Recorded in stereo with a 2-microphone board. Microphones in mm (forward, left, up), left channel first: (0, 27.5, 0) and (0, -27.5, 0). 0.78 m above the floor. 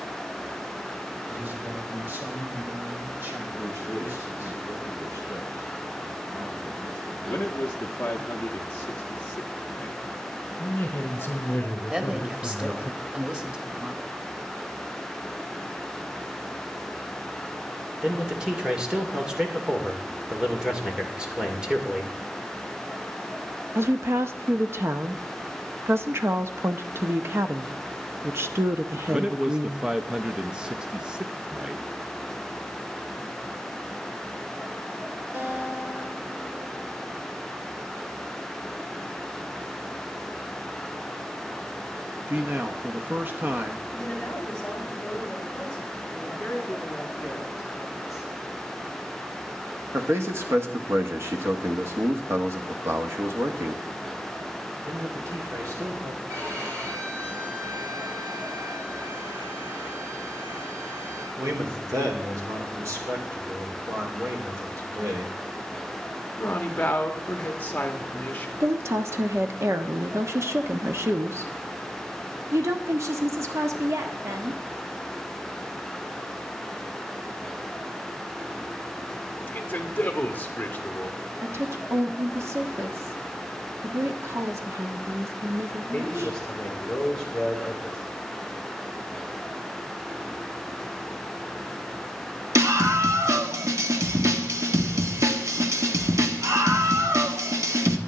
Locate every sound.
1.3 s a man speaking: 40° right (ahead or behind), 4 m
3.6 s a man speaking: 60° right (ahead or behind), 7 m
7.3 s a man speaking: 30° left (ahead or behind), 1.1 m
10.6 s a man speaking: 40° left (ahead or behind), 3.5 m
11.9 s a woman speaking: 20° right (ahead or behind), 1.9 m
18.0 s a man speaking: 15° right (ahead or behind), 2.5 m
23.8 s a woman speaking: 50° right (ahead or behind), 0.8 m
29.1 s a man speaking: 15° right (ahead or behind), 0.6 m
35.3 s a guitar: 40° right (ahead or behind), 2.5 m
42.3 s a man speaking: 35° right (ahead or behind), 1.0 m
43.9 s a woman speaking: 15° left (ahead or behind), 6.5 m
46.1 s a woman speaking: centre (ahead or behind), 10 m
49.9 s a man speaking: 50° right (ahead or behind), 1.5 m
54.9 s a man speaking: 80° right, 3.5 m
56.3 s a violin: 80° right, 5 m
61.4 s a man speaking: 75° right (ahead or behind), 3 m
66.4 s a woman speaking: 30° left (ahead or behind), 1.7 m
68.6 s a woman speaking: 55° right (ahead or behind), 1.1 m
72.5 s a woman speaking: 65° right (ahead or behind), 1.5 m
79.5 s a man speaking: 30° left (ahead or behind), 2 m
81.4 s a woman speaking: 55° right (ahead or behind), 1.5 m
85.9 s a man speaking: 15° left (ahead or behind), 4 m
92.5 s a scream: 65° right (ahead or behind), 1.5 m